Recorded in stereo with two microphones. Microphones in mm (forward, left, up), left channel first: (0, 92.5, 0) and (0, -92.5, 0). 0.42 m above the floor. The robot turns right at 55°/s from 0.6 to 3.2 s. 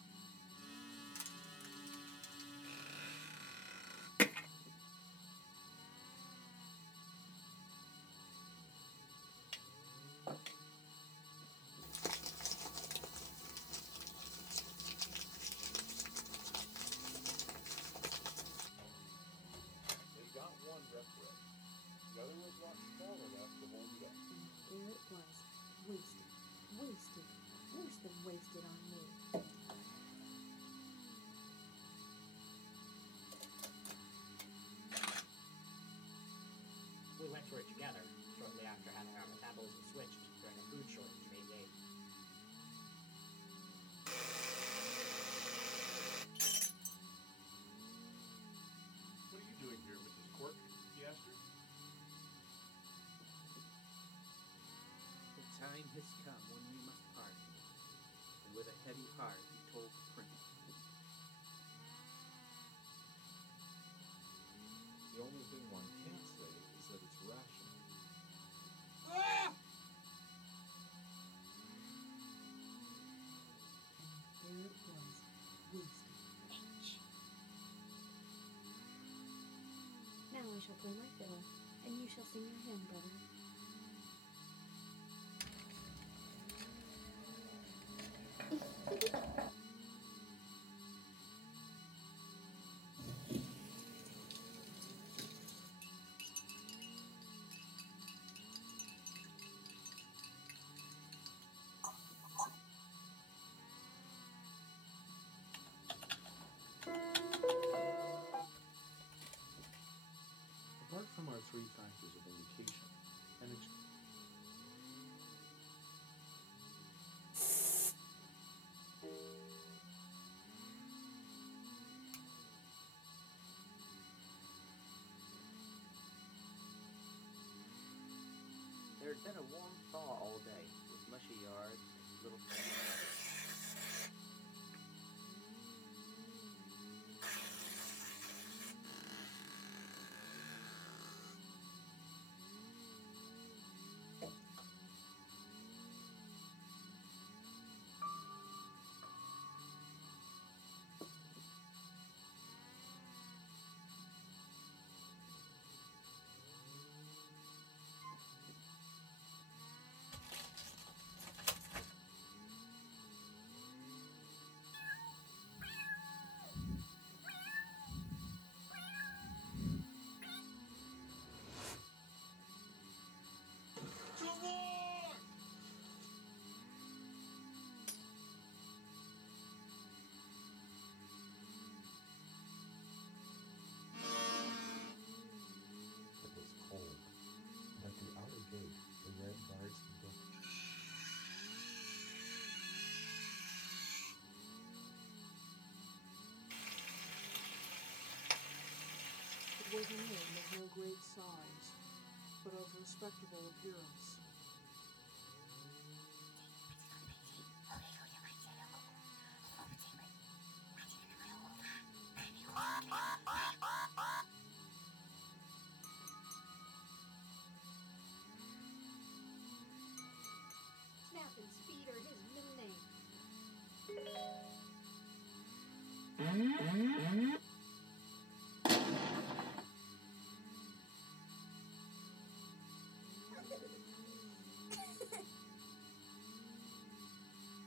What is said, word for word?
The other was not strong enough to hold it up. And there it was, wasted, wasted, worse than wasted on me. We went through it together, shortly after having our metabolism switched during a food shortage of eighty-eight. What are you doing here, Missus Quirk? He asked her. The time has come when we must part. And with a heavy heart he told the prince. The only thing one can't say is that it's rational. Ah! And there it was, wasted. H. Now I shall play my fiddle, and you shall sing your hymn, brother. Apart from our three factors of indication, and ex- There had been a warm thaw all day, with mushy yards and little things. The red guards built. It was a man of no great size, but of respectable appearance. Snap and Speed are his middle name.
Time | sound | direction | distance
1.1 | crushing | 15° left (ahead or behind) | 1.2 m
2.6 | a squeak | 115° right | 1.2 m
4.2 | hammering | 10° left (ahead or behind) | 0.6 m
9.5 | tapping | 35° right (ahead or behind) | 1.8 m
11.8 | crumpling | 15° left (ahead or behind) | 0.9 m
18.8 | a cupboard door | 35° right (ahead or behind) | 2.0 m
20.1 | a man speaking | 30° right (ahead or behind) | 1.9 m
24.3 | a woman speaking | 20° left (ahead or behind) | 0.8 m
29.3 | dripping | 35° right (ahead or behind) | 1.9 m
34.9 | a camera shutter | 20° left (ahead or behind) | 1.2 m
37.2 | a man speaking | 15° right (ahead or behind) | 1.4 m
44.1 | a buzzer | 5° right (ahead or behind) | 0.6 m
46.4 | breaking glass | 50° right (ahead or behind) | 1.7 m
49.3 | a man speaking | 25° left (ahead or behind) | 1.7 m
55.4 | a man speaking | 25° right (ahead or behind) | 1.5 m
65.1 | a man speaking | 40° right (ahead or behind) | 1.2 m
69.0 | a scream | 35° right (ahead or behind) | 1.1 m
74.0 | a woman speaking | 55° right (ahead or behind) | 1.9 m
76.5 | whispering | 30° right (ahead or behind) | 0.8 m
80.3 | a woman speaking | 50° right (ahead or behind) | 1.2 m
85.4 | tapping | 55° right (ahead or behind) | 0.5 m
88.5 | a giggle | 5° left (ahead or behind) | 0.6 m
93.0 | running footsteps | 15° right (ahead or behind) | 0.6 m
95.8 | cutlery clinking | 50° right (ahead or behind) | 0.8 m
101.8 | knocking | 25° right (ahead or behind) | 1.1 m
105.5 | typing on a keyboard | 10° left (ahead or behind) | 0.6 m
106.9 | a piano | 5° left (ahead or behind) | 0.7 m
108.5 | tearing paper | 45° right (ahead or behind) | 1.9 m
110.8 | a man speaking | 30° right (ahead or behind) | 1.0 m
112.7 | chewing | 70° left (ahead or behind) | 0.6 m
117.3 | a hiss | 10° right (ahead or behind) | 1.0 m
119.0 | a piano | 40° left (ahead or behind) | 0.6 m
122.1 | a finger snap | 20° right (ahead or behind) | 1.3 m
129.0 | a man speaking | 5° right (ahead or behind) | 0.8 m
132.5 | tearing paper | 90° right | 1.5 m
138.8 | a squeak | 20° left (ahead or behind) | 0.5 m
144.2 | dripping | 50° right (ahead or behind) | 2 m
148.0 | a piano | 85° left | 0.6 m
151.0 | writing | 10° left (ahead or behind) | 1.0 m
158.0 | a flute | 45° right (ahead or behind) | 1.0 m
160.1 | sawing | 15° right (ahead or behind) | 1.5 m
164.7 | a cat meowing | 65° left (ahead or behind) | 0.7 m
170.5 | a whoosh | centre (ahead or behind) | 1.0 m
173.8 | a shout | 30° right (ahead or behind) | 1.1 m
177.9 | a dropped coin | 40° left (ahead or behind) | 0.6 m
183.9 | a blender | 70° right (ahead or behind) | 1.2 m
186.2 | a man speaking | 30° right (ahead or behind) | 2 m
190.3 | cutlery clinking | 60° right (ahead or behind) | 0.8 m
196.5 | frying | 45° right (ahead or behind) | 2 m
199.6 | a woman speaking | 15° right (ahead or behind) | 0.8 m
206.4 | whispering | 5° right (ahead or behind) | 1.1 m
212.6 | an alarm | centre (ahead or behind) | 0.5 m
215.8 | a clink | 15° left (ahead or behind) | 0.9 m
221.0 | a woman speaking | 25° left (ahead or behind) | 1.3 m
223.9 | a ringtone | 5° left (ahead or behind) | 0.6 m
226.2 | an alarm | 45° right (ahead or behind) | 0.7 m
228.7 | a gunshot | 25° right (ahead or behind) | 0.8 m
233.3 | a cough | 15° right (ahead or behind) | 0.8 m